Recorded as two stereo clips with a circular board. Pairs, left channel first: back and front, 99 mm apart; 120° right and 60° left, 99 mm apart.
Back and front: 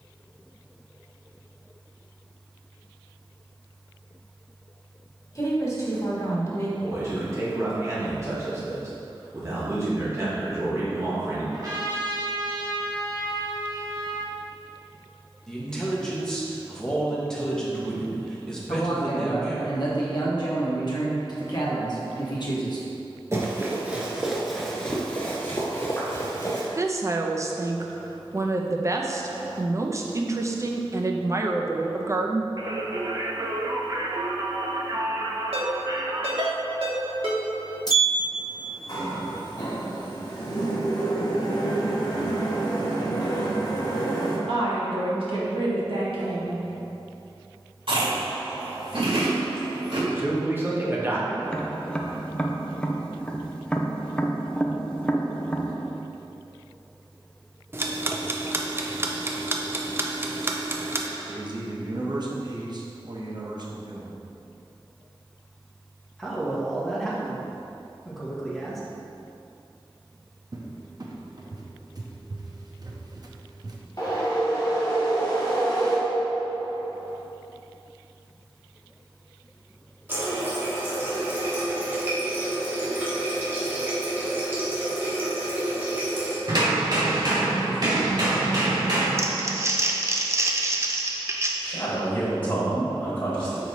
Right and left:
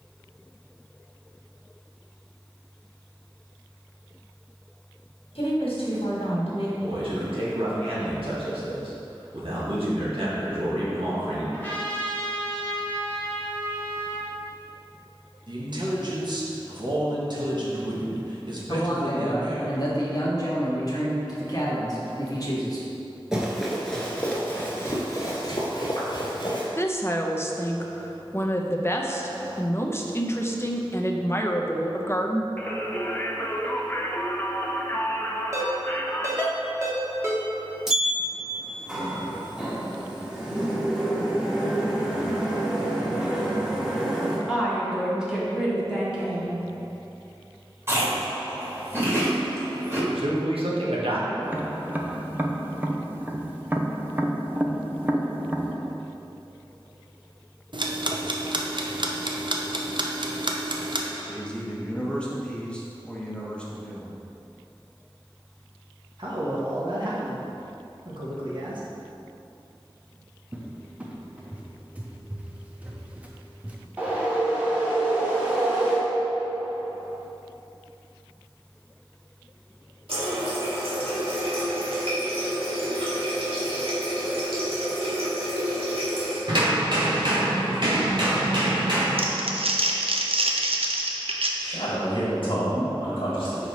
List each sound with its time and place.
5.3 s a woman speaking: 125° right, 1.5 m
6.8 s a man speaking: 60° left, 1.7 m
11.5 s a trumpet: 45° right, 1.6 m
15.5 s a man speaking: 95° left, 1.3 m
18.7 s a man speaking: 160° right, 1.0 m
23.3 s running footsteps: 15° right, 1.3 m; by 26.6 s 135° right, 1.9 m
26.8 s a woman speaking: 55° right, 0.6 m
32.6 s singing: 50° right, 0.6 m
35.5 s a ringtone: straight ahead, 1.5 m
37.9 s a sliding door: 145° left, 1.1 m
44.5 s a woman speaking: 25° right, 1.6 m
47.9 s chewing: straight ahead, 1.8 m
50.1 s a man speaking: 65° left, 1.1 m
51.4 s tapping: 110° left, 0.6 m
57.7 s ticking: 60° left, 0.5 m
61.3 s a man speaking: 40° right, 1.0 m
66.2 s a man speaking: 95° left, 1.4 m
70.5 s a cupboard door: 10° right, 0.6 m
74.0 s a whoosh: 130° left, 1.2 m
80.1 s a running tap: 65° left, 1.6 m
86.5 s hammering: 35° left, 1.9 m
89.2 s crumpling: 60° left, 0.5 m
91.6 s a man speaking: 120° right, 1.5 m